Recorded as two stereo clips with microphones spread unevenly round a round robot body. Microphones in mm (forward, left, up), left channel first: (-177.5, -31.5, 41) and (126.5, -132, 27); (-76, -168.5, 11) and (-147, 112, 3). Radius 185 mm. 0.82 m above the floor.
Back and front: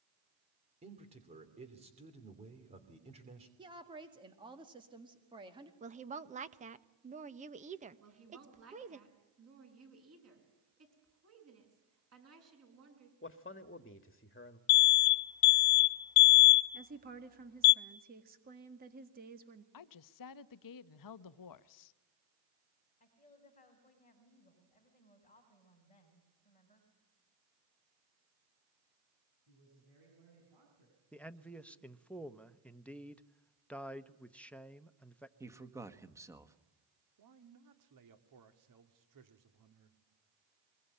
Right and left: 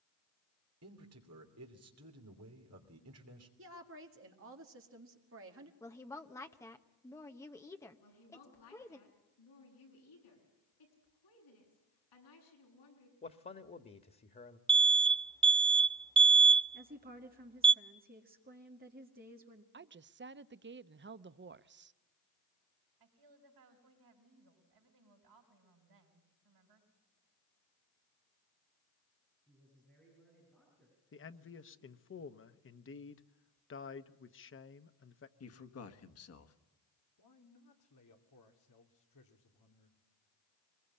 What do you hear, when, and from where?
0.8 s a man speaking: 55° left, 3 m
3.6 s a woman speaking: 55° left, 1.9 m
5.8 s a woman speaking: 5° right, 0.9 m
8.0 s a woman speaking: 60° right, 8 m
13.2 s a man speaking: 135° right, 1.4 m
14.7 s an alarm: straight behind, 0.6 m
16.7 s a woman speaking: 45° left, 1.8 m
19.7 s a woman speaking: 150° left, 0.8 m
23.0 s a woman speaking: 90° left, 5 m
29.5 s a man speaking: 15° left, 8 m
31.1 s a man speaking: 110° right, 1.0 m
35.4 s a man speaking: 95° right, 1.6 m
37.2 s a man speaking: 35° right, 2.5 m